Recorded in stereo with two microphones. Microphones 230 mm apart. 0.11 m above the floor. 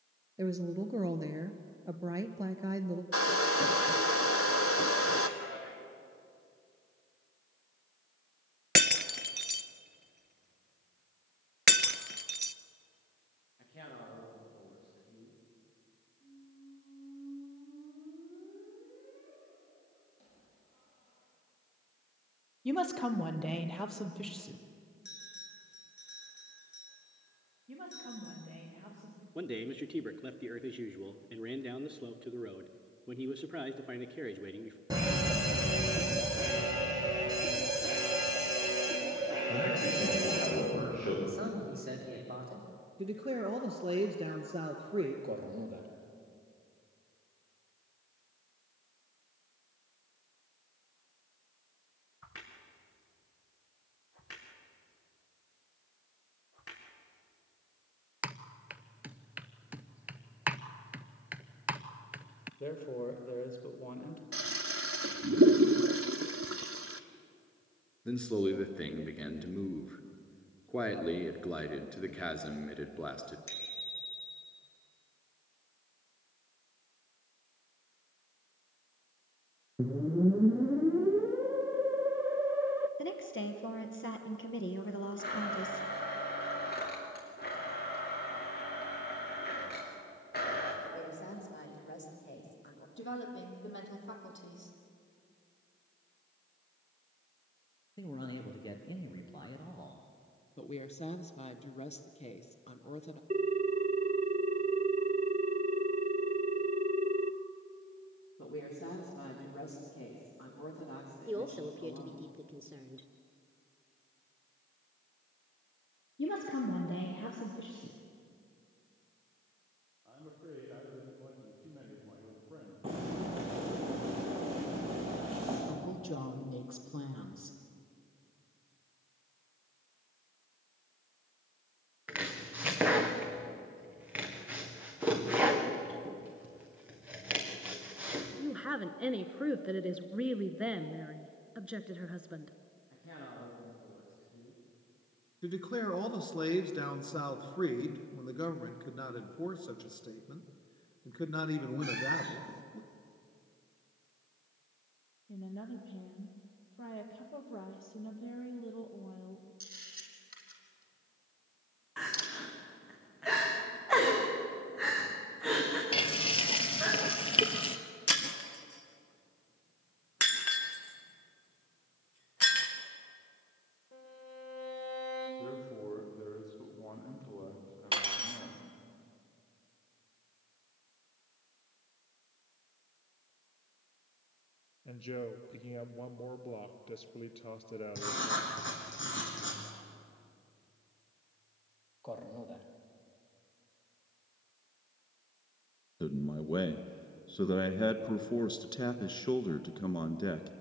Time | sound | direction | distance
0.4 | a woman speaking | 15° right (ahead or behind) | 1.7 m
3.1 | a hair dryer | 75° left (ahead or behind) | 1.5 m
5.4 | a man speaking | 60° left (ahead or behind) | 8.5 m
8.8 | breaking glass | 45° right (ahead or behind) | 0.8 m
13.6 | a man speaking | 45° left (ahead or behind) | 9.5 m
16.2 | a squeak | 30° left (ahead or behind) | 9 m
22.6 | a woman speaking | centre (ahead or behind) | 2.5 m
25.1 | a bell | 50° left (ahead or behind) | 6.5 m
27.7 | a woman speaking | 30° right (ahead or behind) | 8 m
29.4 | a man speaking | 5° right (ahead or behind) | 1.4 m
34.9 | an alarm | 15° right (ahead or behind) | 5 m
39.5 | a man speaking | 40° left (ahead or behind) | 9 m
41.3 | a man speaking | 40° right (ahead or behind) | 6.5 m
43.0 | a man speaking | 25° right (ahead or behind) | 1.6 m
45.2 | a man speaking | 40° right (ahead or behind) | 3 m
52.2 | a crack | 85° left | 5 m
58.2 | typing on a keyboard | 5° right (ahead or behind) | 0.7 m
62.6 | a man speaking | 35° left (ahead or behind) | 3 m
64.3 | a toilet flushing | 80° right | 1.3 m
68.0 | a man speaking | 5° left (ahead or behind) | 1.6 m
73.5 | a bicycle bell | 65° left (ahead or behind) | 4 m
79.8 | a whoosh | 10° right (ahead or behind) | 1.4 m
83.0 | a woman speaking | 60° left (ahead or behind) | 2.5 m
85.2 | a blender | 45° left (ahead or behind) | 6 m
90.8 | a woman speaking | 55° left (ahead or behind) | 6.5 m
93.0 | a woman speaking | 55° left (ahead or behind) | 4.5 m
98.0 | a man speaking | 20° left (ahead or behind) | 2.5 m
100.6 | a woman speaking | 30° left (ahead or behind) | 1.3 m
103.3 | a ringtone | 30° right (ahead or behind) | 0.7 m
108.4 | a woman speaking | 75° left (ahead or behind) | 6 m
111.3 | a woman speaking | 10° right (ahead or behind) | 1.4 m
116.2 | a woman speaking | 60° left (ahead or behind) | 3 m
120.0 | a man speaking | 10° right (ahead or behind) | 6.5 m
122.8 | boiling | 25° right (ahead or behind) | 8.5 m
125.7 | a woman speaking | 70° left (ahead or behind) | 3 m
132.1 | chopping | 5° right (ahead or behind) | 3.5 m
138.4 | a woman speaking | 5° right (ahead or behind) | 1.1 m
142.9 | a man speaking | 60° left (ahead or behind) | 6.5 m
145.4 | a man speaking | 20° left (ahead or behind) | 1.7 m
151.8 | a cat meowing | 50° right (ahead or behind) | 1.6 m
155.3 | a woman speaking | 60° left (ahead or behind) | 3 m
159.6 | a camera shutter | 40° right (ahead or behind) | 3.5 m
162.0 | crying | centre (ahead or behind) | 6.5 m
165.9 | frying | 25° left (ahead or behind) | 1.6 m
168.1 | breaking glass | 90° left | 4 m
173.9 | a violin | 80° left | 5 m
175.4 | a man speaking | 15° left (ahead or behind) | 6 m
177.9 | cutlery clinking | 25° right (ahead or behind) | 1.6 m
184.8 | a man speaking | 25° left (ahead or behind) | 1.3 m
187.9 | writing | 55° left (ahead or behind) | 4 m
192.0 | a man speaking | 5° left (ahead or behind) | 3 m
196.0 | a man speaking | 20° left (ahead or behind) | 1.1 m